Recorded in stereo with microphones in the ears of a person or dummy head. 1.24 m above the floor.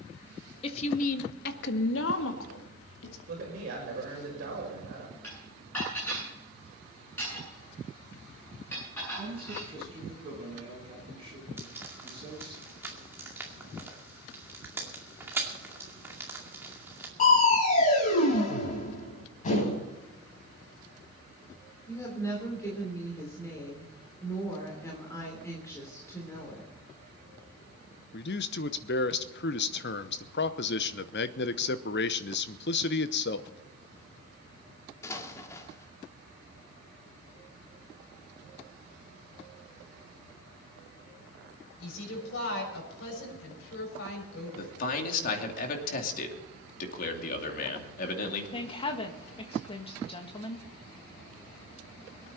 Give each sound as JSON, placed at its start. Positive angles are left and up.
{"t": 0.6, "sound": "a woman speaking", "side_deg": 35, "distance_m": 1.4}
{"t": 3.3, "sound": "a man speaking", "side_deg": -50, "distance_m": 5.0}
{"t": 5.2, "sound": "dishes clattering", "side_deg": 10, "distance_m": 9.0}
{"t": 9.2, "sound": "a man speaking", "side_deg": -30, "distance_m": 8.5}
{"t": 11.6, "sound": "frying", "side_deg": -10, "distance_m": 2.5}
{"t": 17.2, "sound": "crushing", "side_deg": 45, "distance_m": 3.5}
{"t": 21.9, "sound": "a woman speaking", "side_deg": 15, "distance_m": 3.0}
{"t": 28.1, "sound": "a man speaking", "side_deg": 55, "distance_m": 0.8}
{"t": 35.0, "sound": "an explosion", "side_deg": 20, "distance_m": 2.0}
{"t": 41.8, "sound": "a woman speaking", "side_deg": 85, "distance_m": 6.5}
{"t": 44.5, "sound": "a man speaking", "side_deg": 55, "distance_m": 2.5}
{"t": 48.5, "sound": "a woman speaking", "side_deg": 25, "distance_m": 1.8}